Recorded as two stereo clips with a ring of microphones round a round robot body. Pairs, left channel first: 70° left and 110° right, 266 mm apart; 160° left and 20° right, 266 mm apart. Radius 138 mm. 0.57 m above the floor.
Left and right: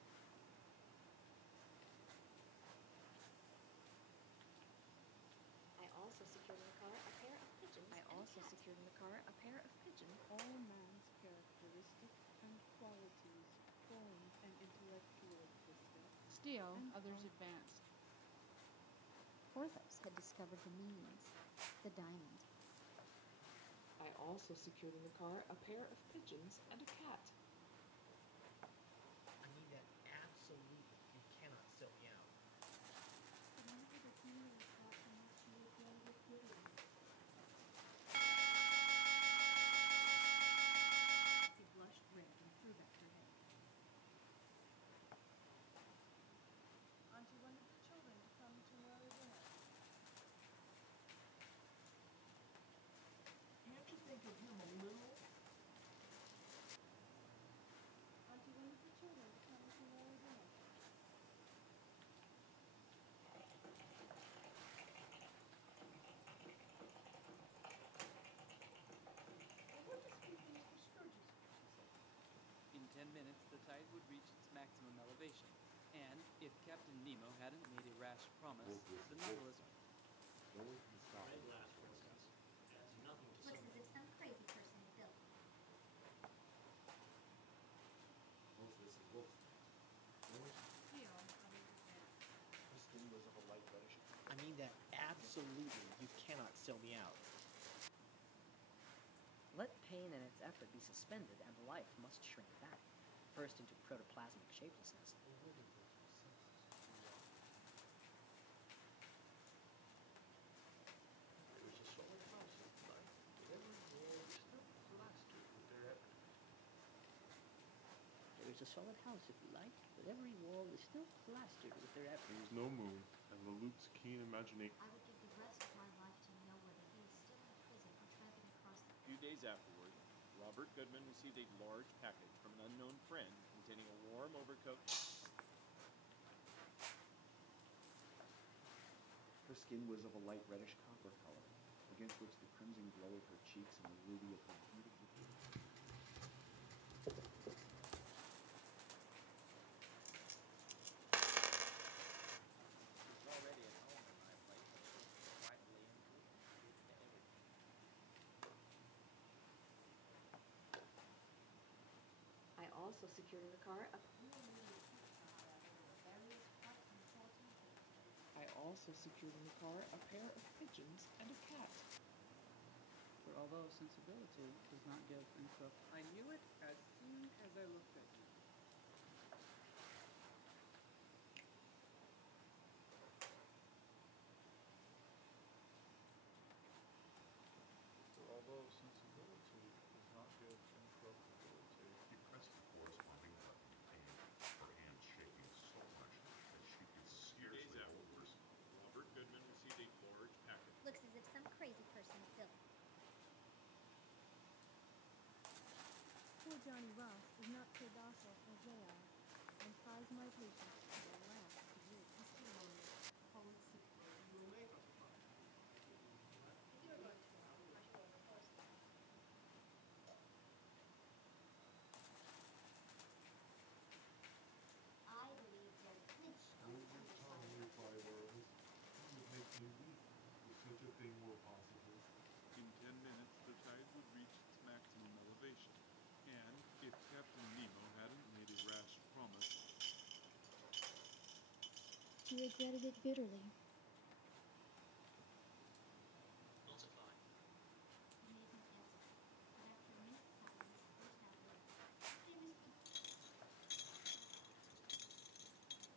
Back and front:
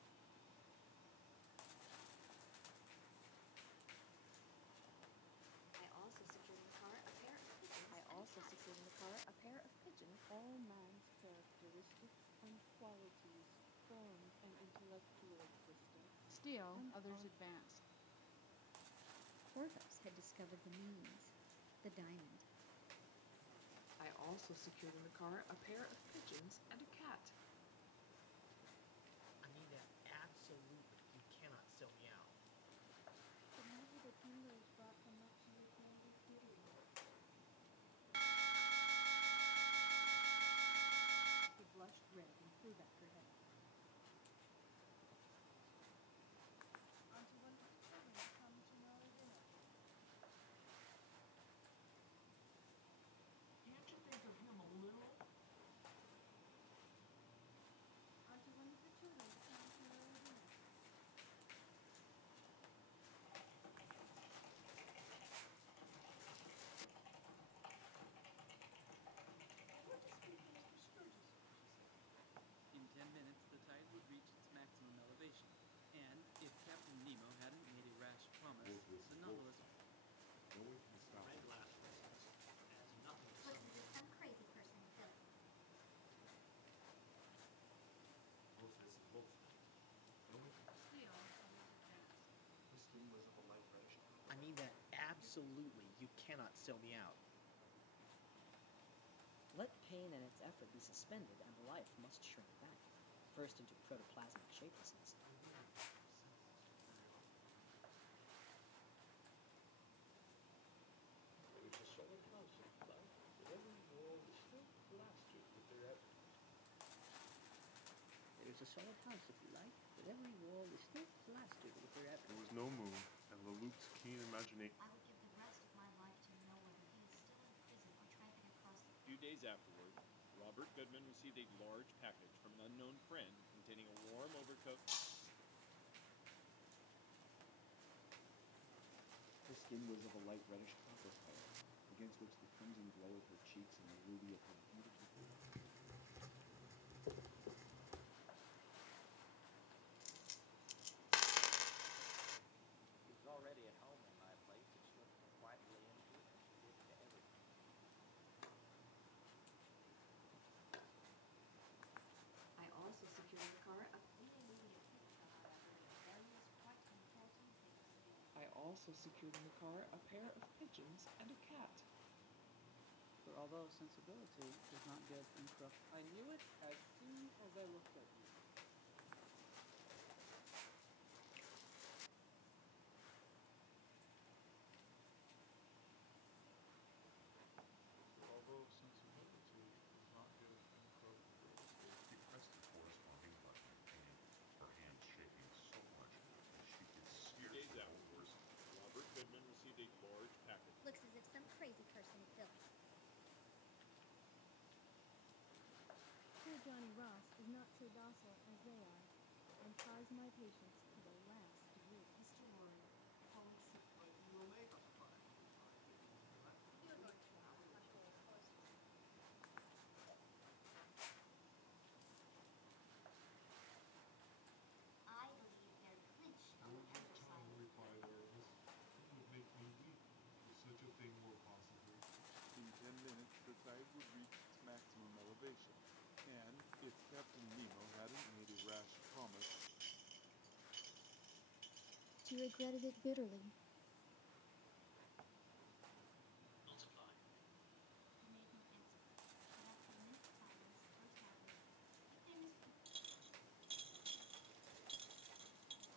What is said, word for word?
I also secured in the car a pair of pigeons. I also secured in the car a pair of pigeons. All man's characteristics and qualities formed an intellectual system. Still, others advanced. Porthos had discovered the means, the diamond. I also secured in the car a pair of pigeons and a cat. I mean that absolutely you cannot sell me out. The night of the tender thought from that she was going to give you. He blushed red and threw back her head. Auntie wanted the children to come to your dinner. Can't you think of him a little? Auntie wanted the children to come to your dinner. I want to speak to Mister Sturgis, she said. In ten minutes, the tide would reach its maximum elevation, and if Captain Nemo hadn't made a rash promise, the Nautilus... Don't stop. Red glass, for instance, adds nothing to someone. What's as if some crazy person had built it? Most of this is books. Still, others advanced. Piston was of a light reddish. I mean that absolutely you cannot sell me out. Let pain and its effort be suspended, and life must shrink back, first into protoplasmic shapelessness. It's a solid house inside, but every wall is still plastered with their advertising. There's a solid house, if you like, but every wall is still plastered with their advertising. There was no moon, and Lelouch's keen imagination... I would give the rest of my life to know whether he is still in prison for tramping across the... A few days afterward, Robert Goodman received a large package from an unknown friend containing a warm overcoat... Her skin was of a light reddish copper color, against which the crimson glow of her cheeks and the ruby of her beautiful... He was already at home in my place and slipped quietly into it and began to edit. I also secured in the car a... The immediate future, however, were various quite important things to be... I also secured in the car a pair of pigeons and a cat. For although sensibility is not dead to incorrupt... I knew it as soon as I looked at you. For although sensibility does not give incorruptibility... He pressed the corresponding button, and her hands shaking so much that she could scarcely hold hers. Robert Goodman received a large package. Looks as if some crazy person had built it. Poor Johnny Ross is not so docile as they are, and tries my patience to the last degree. Mister Murray, phone sick writing you a mail. I shall bother to do my diggings if you like. If you're going to the house, I shall order horses. I believe they're clinched on the underside. Hold your tongue, replied Aramis. You would make me weep if such a thing were possible. In ten minutes, the tide would reach its maximum elevation, and if Captain Nemo hadn't made a rash promise... She regretted it bitterly. Multiply. He made no answer, but after a minute's silence, burst out with, "Okay, Mister..."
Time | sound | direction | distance
5.8 | a woman speaking | 175° right | 2 m
7.9 | a woman speaking | 130° right | 1.0 m
10.3 | a woman speaking | 35° left | 0.7 m
16.3 | a woman speaking | 150° right | 0.9 m
19.6 | a woman speaking | straight ahead | 0.7 m
24.0 | a woman speaking | 135° left | 1.5 m
29.4 | a man speaking | 120° left | 2 m
33.6 | a woman speaking | 75° left | 1.3 m
35.4 | a woman speaking | 150° left | 3 m
38.1 | an alarm | 60° right | 0.9 m
41.6 | a woman speaking | 55° left | 1.2 m
47.1 | a woman speaking | 155° left | 3 m
53.6 | a woman speaking | 155° left | 5 m
58.3 | a woman speaking | 170° right | 1.9 m
63.2 | typing on a keyboard | 165° left | 7 m
69.7 | a man speaking | 160° left | 3.5 m
72.7 | a man speaking | 25° right | 0.8 m
78.6 | a man speaking | 170° left | 1.6 m
81.2 | a man speaking | 175° right | 6.5 m
83.4 | a woman speaking | 175° right | 5 m
88.5 | a man speaking | 170° left | 6 m
90.8 | a woman speaking | 150° left | 6 m
92.7 | a man speaking | 45° right | 3.5 m
94.3 | a man speaking | 165° right | 0.7 m
99.5 | a man speaking | 145° left | 0.9 m
105.2 | a man speaking | 45° right | 2.5 m
111.5 | a man speaking | 140° right | 3.5 m
118.4 | a man speaking | 65° right | 0.8 m
122.3 | a man speaking | 120° right | 1.0 m
124.8 | a woman speaking | 10° right | 5 m
129.1 | a man speaking | 170° right | 0.6 m
134.9 | breaking glass | 155° left | 10 m
139.5 | a man speaking | 165° left | 1.3 m
145.2 | writing | 100° right | 1.9 m
147.1 | a dropped coin | 165° left | 0.9 m
153.1 | a man speaking | 120° right | 1.5 m
158.4 | chopping | 150° right | 3.5 m
162.6 | a woman speaking | 25° right | 2 m
164.2 | a woman speaking | 170° left | 4 m
168.3 | a woman speaking | 25° left | 1.3 m
173.3 | a man speaking | 110° right | 0.8 m
175.9 | a man speaking | 35° left | 1.4 m
181.4 | a finger snap | 145° right | 1.9 m
188.2 | a man speaking | 160° left | 1.9 m
192.1 | a man speaking | 25° left | 3.5 m
197.4 | a man speaking | 95° left | 1.7 m
200.8 | a woman speaking | 160° right | 1.1 m
206.4 | a woman speaking | 125° left | 0.6 m
212.2 | a woman speaking | 155° left | 6 m
213.9 | a man speaking | 175° right | 6.5 m
216.7 | a woman speaking | 175° right | 3.5 m
220.1 | a cowbell | straight behind | 6 m
225.1 | a woman speaking | 145° left | 7 m
226.6 | a man speaking | 165° left | 4.5 m
232.6 | a man speaking | 50° left | 0.8 m
238.5 | a clink | 80° right | 3 m
242.2 | a woman speaking | 95° left | 0.6 m
246.6 | a man speaking | 170° left | 7.5 m
248.2 | a woman speaking | 20° left | 4.5 m
252.8 | a clink | 40° left | 0.6 m